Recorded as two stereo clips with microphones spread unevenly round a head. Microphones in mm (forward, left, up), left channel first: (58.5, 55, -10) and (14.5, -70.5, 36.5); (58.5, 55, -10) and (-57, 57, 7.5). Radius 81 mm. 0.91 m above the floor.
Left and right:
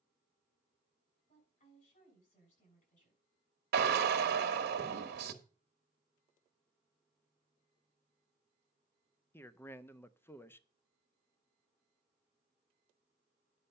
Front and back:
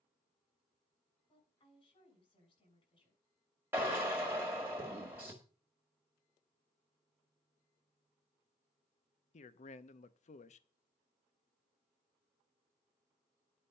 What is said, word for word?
But I assure you, sir, stammered Fisher. Peter grinned and looked foolish.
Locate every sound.
1.3 s a woman speaking: 45° left, 7 m
3.7 s a drill: 100° right, 1.4 m
9.3 s a man speaking: 5° left, 0.7 m